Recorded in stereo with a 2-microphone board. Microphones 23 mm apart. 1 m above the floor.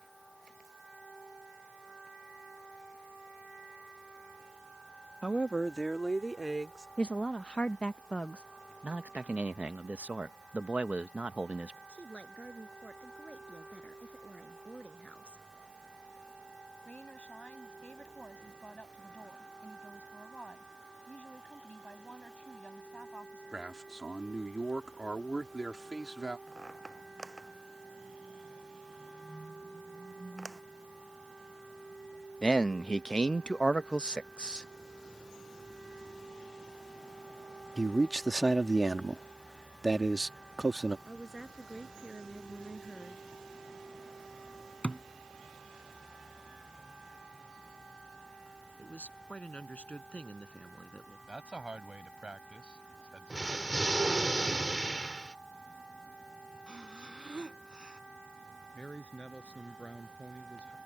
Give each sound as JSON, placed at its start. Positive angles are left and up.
{"t": 5.2, "sound": "a woman speaking", "side_deg": 45}
{"t": 7.0, "sound": "a woman speaking", "side_deg": 55}
{"t": 8.8, "sound": "a man speaking", "side_deg": -65}
{"t": 11.9, "sound": "a woman speaking", "side_deg": 60}
{"t": 16.9, "sound": "a woman speaking", "side_deg": 65}
{"t": 23.5, "sound": "a man speaking", "side_deg": -20}
{"t": 26.5, "sound": "a squeak", "side_deg": 0}
{"t": 32.4, "sound": "a man speaking", "side_deg": 35}
{"t": 37.8, "sound": "a man speaking", "side_deg": -10}
{"t": 41.1, "sound": "a woman speaking", "side_deg": -20}
{"t": 44.8, "sound": "a thud", "side_deg": 60}
{"t": 48.8, "sound": "a man speaking", "side_deg": 55}
{"t": 51.3, "sound": "a man speaking", "side_deg": -50}
{"t": 53.3, "sound": "an explosion", "side_deg": -35}
{"t": 56.7, "sound": "breathing", "side_deg": -35}
{"t": 58.7, "sound": "a man speaking", "side_deg": 60}